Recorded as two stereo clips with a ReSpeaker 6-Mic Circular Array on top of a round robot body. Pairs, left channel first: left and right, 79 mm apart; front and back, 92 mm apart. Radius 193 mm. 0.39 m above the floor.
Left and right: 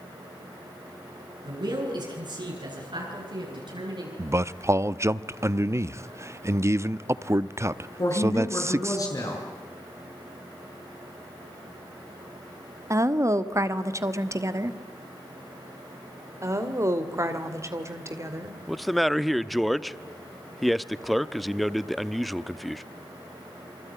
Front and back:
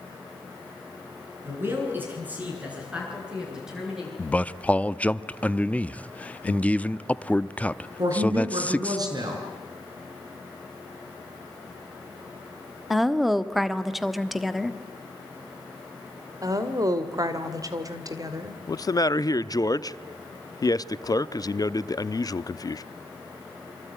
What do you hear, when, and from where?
1.4 s a man speaking: 115° right, 8.5 m; by 4.1 s 95° right, 10 m
4.2 s a man speaking: 65° right, 0.9 m
8.0 s a woman speaking: 135° left, 6 m
12.9 s a woman speaking: 90° right, 1.6 m
16.4 s a woman speaking: 135° right, 2.5 m
18.7 s a man speaking: straight ahead, 1.0 m